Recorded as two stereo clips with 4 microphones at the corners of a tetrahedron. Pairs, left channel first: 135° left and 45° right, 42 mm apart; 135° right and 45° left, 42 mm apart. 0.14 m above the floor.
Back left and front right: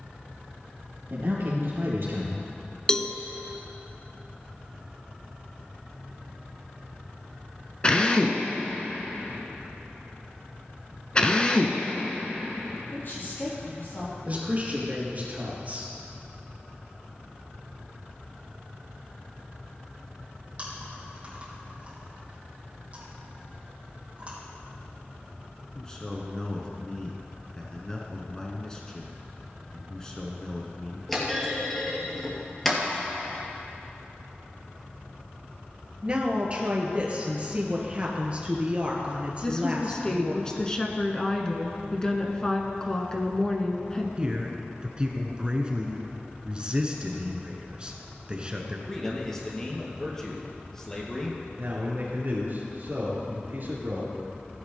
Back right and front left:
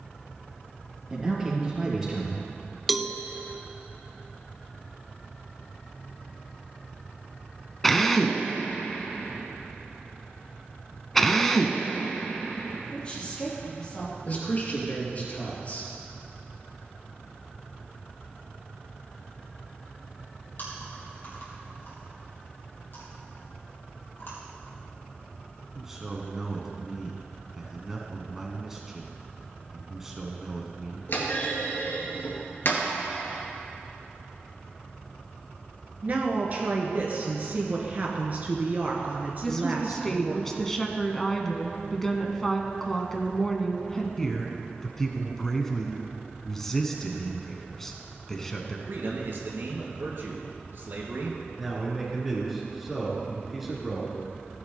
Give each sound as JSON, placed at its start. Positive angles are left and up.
{"t": 1.1, "sound": "a man speaking", "azimuth_deg": -30, "distance_m": 2.5}
{"t": 2.9, "sound": "a cowbell", "azimuth_deg": 135, "distance_m": 0.5}
{"t": 7.8, "sound": "a drill", "azimuth_deg": 145, "distance_m": 0.9}
{"t": 12.9, "sound": "a woman speaking", "azimuth_deg": 160, "distance_m": 3.5}
{"t": 14.2, "sound": "a man speaking", "azimuth_deg": -90, "distance_m": 3.0}
{"t": 20.6, "sound": "chewing", "azimuth_deg": -105, "distance_m": 3.0}
{"t": 25.8, "sound": "a man speaking", "azimuth_deg": 105, "distance_m": 1.1}
{"t": 31.1, "sound": "a clunk", "azimuth_deg": -140, "distance_m": 2.5}
{"t": 36.0, "sound": "a woman speaking", "azimuth_deg": 10, "distance_m": 1.8}
{"t": 39.4, "sound": "a woman speaking", "azimuth_deg": 160, "distance_m": 1.0}
{"t": 44.2, "sound": "a man speaking", "azimuth_deg": -70, "distance_m": 1.2}
{"t": 48.9, "sound": "a man speaking", "azimuth_deg": 60, "distance_m": 2.5}
{"t": 51.5, "sound": "a man speaking", "azimuth_deg": -40, "distance_m": 2.5}